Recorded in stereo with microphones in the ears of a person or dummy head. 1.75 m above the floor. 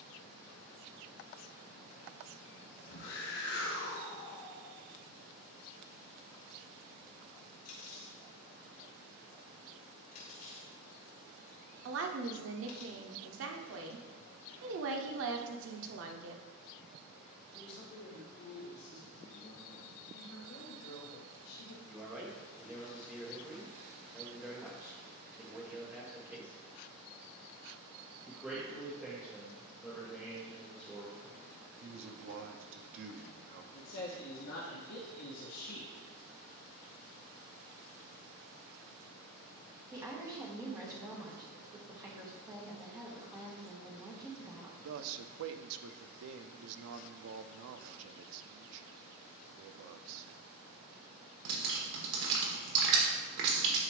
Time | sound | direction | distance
2.9 | a whoosh | 70° left (ahead or behind) | 2.0 m
7.7 | cutlery clinking | 45° left (ahead or behind) | 1.6 m
11.8 | a woman speaking | 65° right (ahead or behind) | 0.9 m
17.5 | a man speaking | 35° left (ahead or behind) | 1.9 m
20.1 | a woman speaking | 85° left | 3 m
21.9 | a man speaking | 10° right (ahead or behind) | 1.6 m
28.3 | a man speaking | 5° right (ahead or behind) | 1.2 m
31.8 | a man speaking | 60° right (ahead or behind) | 0.8 m
33.7 | a man speaking | 80° left | 2.5 m
39.9 | a woman speaking | 20° right (ahead or behind) | 1.5 m
44.8 | a man speaking | 70° right (ahead or behind) | 0.5 m
51.5 | dripping | 60° right (ahead or behind) | 1.5 m